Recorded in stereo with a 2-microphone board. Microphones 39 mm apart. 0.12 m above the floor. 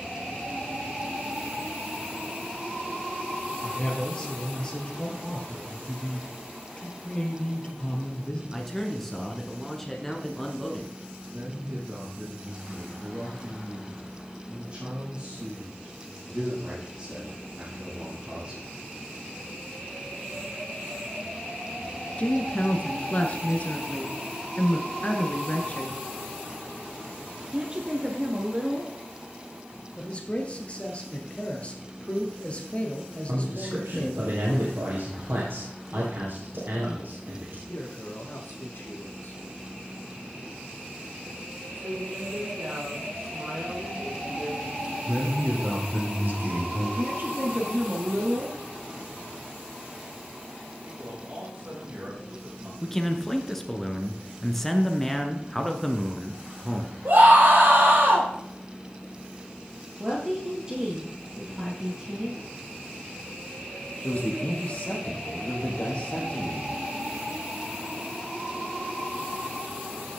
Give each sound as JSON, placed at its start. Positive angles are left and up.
{"t": 3.6, "sound": "a man speaking", "side_deg": 25, "distance_m": 2.5}
{"t": 8.5, "sound": "a man speaking", "side_deg": 5, "distance_m": 1.4}
{"t": 11.3, "sound": "a man speaking", "side_deg": -30, "distance_m": 5.5}
{"t": 16.3, "sound": "a man speaking", "side_deg": -25, "distance_m": 5.5}
{"t": 22.2, "sound": "a woman speaking", "side_deg": 40, "distance_m": 1.4}
{"t": 27.5, "sound": "a woman speaking", "side_deg": -25, "distance_m": 1.4}
{"t": 30.0, "sound": "a man speaking", "side_deg": 30, "distance_m": 2.0}
{"t": 33.3, "sound": "a man speaking", "side_deg": -70, "distance_m": 3.5}
{"t": 37.7, "sound": "a man speaking", "side_deg": 65, "distance_m": 5.0}
{"t": 41.7, "sound": "a woman speaking", "side_deg": -65, "distance_m": 7.0}
{"t": 45.1, "sound": "a man speaking", "side_deg": -55, "distance_m": 3.0}
{"t": 47.0, "sound": "a woman speaking", "side_deg": -55, "distance_m": 3.0}
{"t": 50.8, "sound": "a man speaking", "side_deg": -45, "distance_m": 7.0}
{"t": 52.8, "sound": "a man speaking", "side_deg": 5, "distance_m": 1.3}
{"t": 57.0, "sound": "a scream", "side_deg": -60, "distance_m": 3.0}
{"t": 60.0, "sound": "a woman speaking", "side_deg": -20, "distance_m": 2.5}
{"t": 64.0, "sound": "a man speaking", "side_deg": 35, "distance_m": 4.0}